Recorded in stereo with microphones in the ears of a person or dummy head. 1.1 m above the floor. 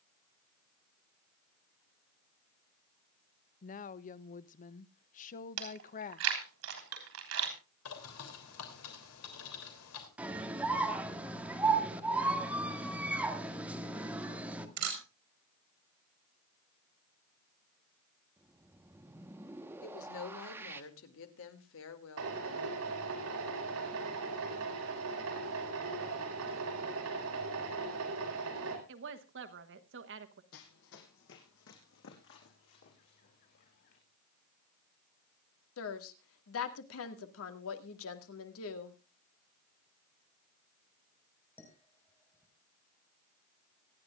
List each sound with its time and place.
3.6 s a woman speaking: 40° left (ahead or behind), 0.6 m
5.6 s chewing: 80° right, 3.5 m
7.8 s a bird: 85° left, 3 m
10.2 s a scream: 5° right (ahead or behind), 1.9 m
14.8 s a camera shutter: 85° right, 4.5 m
18.4 s a whoosh: 10° right (ahead or behind), 1.1 m
19.8 s a woman speaking: 70° left (ahead or behind), 2 m
22.2 s a drill: 75° right (ahead or behind), 3.5 m
28.9 s a woman speaking: 65° right (ahead or behind), 1.1 m
30.5 s running footsteps: 65° left (ahead or behind), 2.5 m; by 34.0 s 55° left (ahead or behind), 5 m
35.8 s a woman speaking: 75° left (ahead or behind), 1.9 m
41.6 s dishes clattering: 10° left (ahead or behind), 5 m